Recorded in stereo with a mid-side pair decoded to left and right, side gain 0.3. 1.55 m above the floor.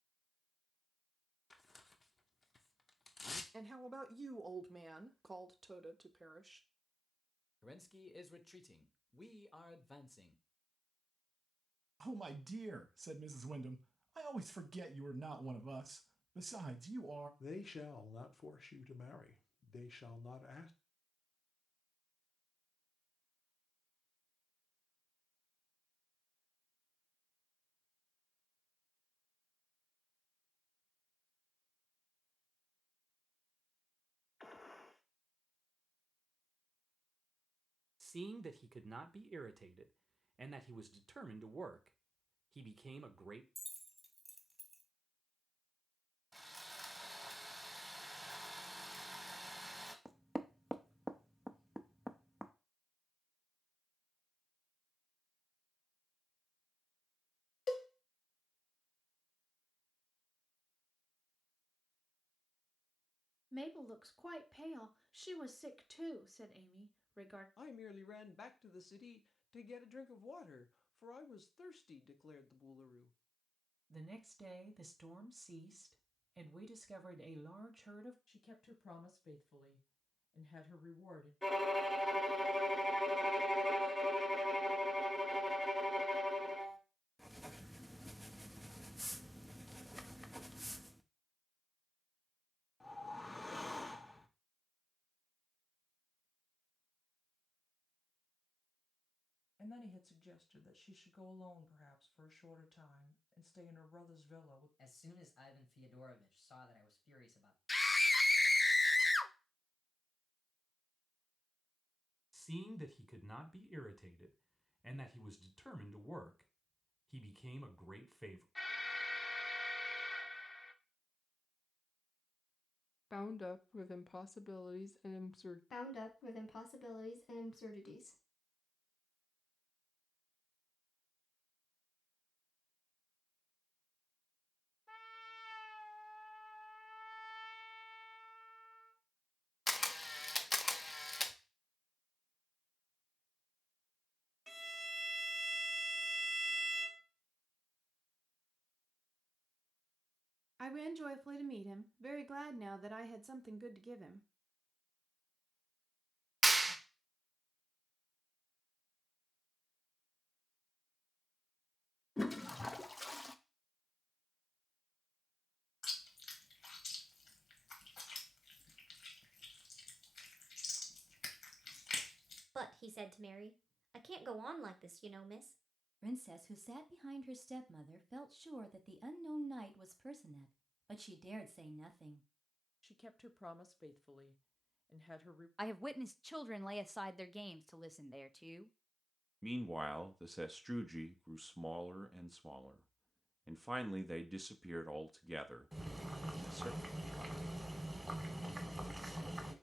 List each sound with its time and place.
1.5 s tearing paper: 40° left, 0.9 m
3.5 s a woman speaking: 30° right, 0.8 m
7.6 s a man speaking: 20° left, 0.9 m
12.0 s a man speaking: 50° right, 1.0 m
17.4 s a man speaking: 55° left, 0.9 m
34.4 s a gunshot: 25° left, 0.8 m
38.0 s a man speaking: 50° right, 0.8 m
43.5 s keys jangling: 10° right, 1.4 m
46.3 s sawing: 10° right, 1.3 m
50.0 s knocking: straight ahead, 0.6 m
57.7 s a cowbell: 70° left, 0.9 m
63.5 s a woman speaking: 5° left, 0.9 m
67.6 s a woman speaking: 60° left, 0.7 m
73.9 s a woman speaking: 30° right, 1.0 m
78.3 s a woman speaking: 70° left, 1.4 m
81.4 s a violin: straight ahead, 1.0 m
87.2 s writing: 5° right, 0.6 m
92.8 s a whoosh: 25° left, 0.7 m
99.6 s a woman speaking: 50° left, 1.2 m
104.8 s a man speaking: 70° left, 1.4 m
107.7 s a scream: 25° left, 0.6 m
112.3 s a man speaking: 5° right, 1.3 m
118.5 s an alarm: 25° left, 0.8 m
123.1 s a woman speaking: 35° left, 0.6 m
125.7 s a woman speaking: 60° left, 1.3 m
134.9 s a trumpet: 5° left, 0.8 m
139.7 s a camera shutter: 25° left, 0.7 m
144.5 s a violin: 15° right, 0.9 m
150.6 s a woman speaking: 35° right, 0.7 m
156.4 s a clap: 40° right, 0.8 m
162.2 s a toilet flushing: 20° left, 0.5 m
165.8 s chewing: 65° left, 1.4 m
172.6 s a woman speaking: 55° right, 0.8 m
176.0 s a woman speaking: 35° right, 1.0 m
182.8 s a woman speaking: 25° left, 0.8 m
185.6 s a woman speaking: straight ahead, 0.5 m
189.4 s a man speaking: 5° right, 0.6 m
195.7 s boiling: 15° right, 1.3 m